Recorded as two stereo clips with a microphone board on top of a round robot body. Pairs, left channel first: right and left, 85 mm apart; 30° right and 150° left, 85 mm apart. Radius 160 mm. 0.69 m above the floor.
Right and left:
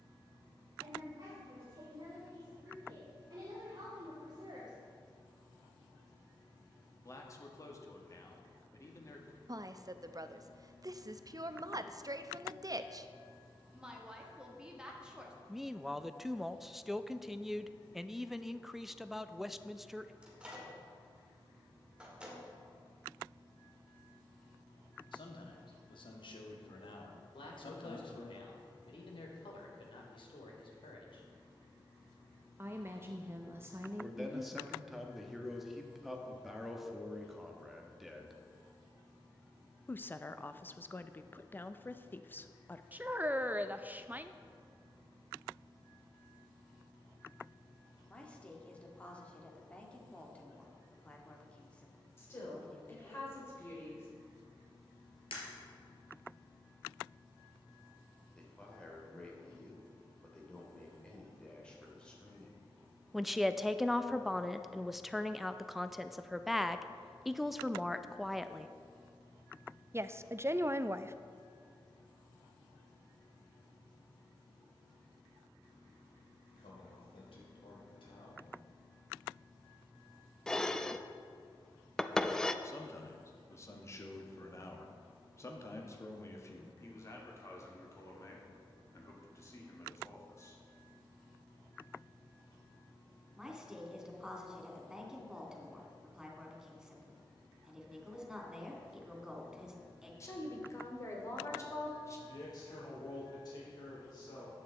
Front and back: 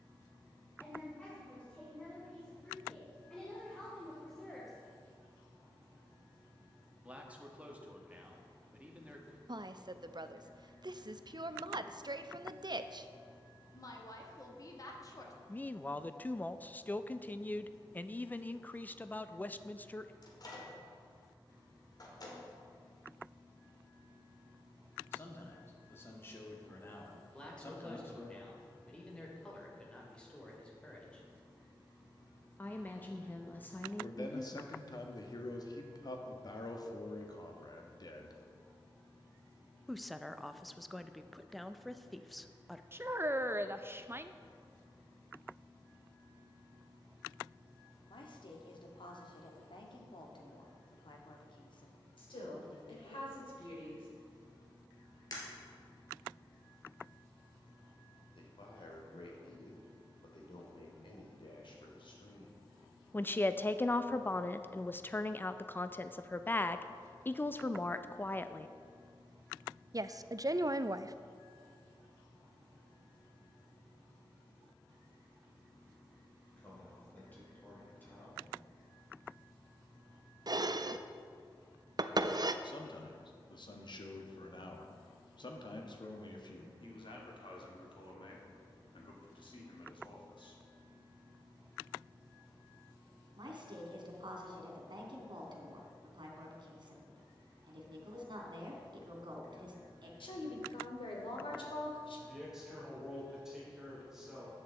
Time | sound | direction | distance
0.8 | a woman speaking | 45° left | 4.5 m
7.0 | a man speaking | 140° right | 2.0 m
9.5 | a woman speaking | 130° left | 0.8 m
13.7 | a woman speaking | 10° left | 1.8 m
15.5 | a man speaking | 5° left | 0.7 m
20.2 | a microwave | 10° left | 2 m
25.1 | a man speaking | 90° right | 2.5 m
27.3 | a man speaking | 110° right | 2.5 m
32.6 | a woman speaking | 35° left | 0.8 m
34.0 | a man speaking | 5° left | 1.6 m
39.9 | a woman speaking | 120° right | 0.7 m
42.9 | a woman speaking | 135° left | 0.6 m
48.1 | a woman speaking | 15° right | 2 m
52.2 | a woman speaking | 30° right | 4 m
55.3 | breaking glass | 75° right | 3 m
58.4 | a man speaking | 10° right | 3 m
63.1 | a woman speaking | 5° left | 0.7 m
69.9 | a woman speaking | 135° left | 0.6 m
76.5 | a man speaking | 100° right | 3.5 m
80.5 | dishes clattering | 175° right | 0.6 m
82.6 | a man speaking | 35° right | 1.8 m
86.8 | a man speaking | 35° right | 2.5 m
93.3 | a woman speaking | 175° left | 3 m
100.2 | a woman speaking | 35° right | 2.5 m
102.3 | a man speaking | 125° right | 4 m